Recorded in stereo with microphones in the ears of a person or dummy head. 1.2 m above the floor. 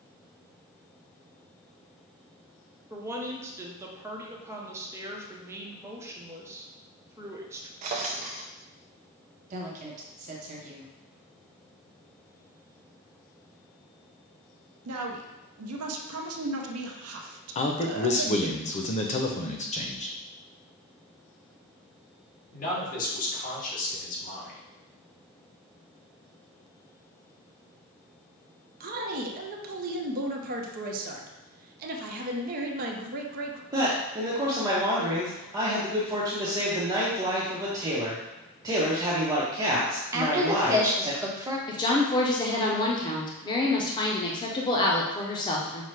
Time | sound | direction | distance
2.9 | a woman speaking | 15° right (ahead or behind) | 0.8 m
7.8 | a drawer | 40° right (ahead or behind) | 0.5 m
9.5 | a woman speaking | 40° right (ahead or behind) | 1.0 m
14.8 | a woman speaking | 65° right (ahead or behind) | 0.7 m
17.6 | a man speaking | 30° left (ahead or behind) | 0.5 m
22.5 | a man speaking | 45° left (ahead or behind) | 2.0 m
28.8 | a woman speaking | 45° right (ahead or behind) | 0.7 m
33.7 | a man speaking | 20° right (ahead or behind) | 0.8 m
40.1 | a woman speaking | 15° right (ahead or behind) | 0.8 m
41.7 | a woman speaking | 20° left (ahead or behind) | 0.6 m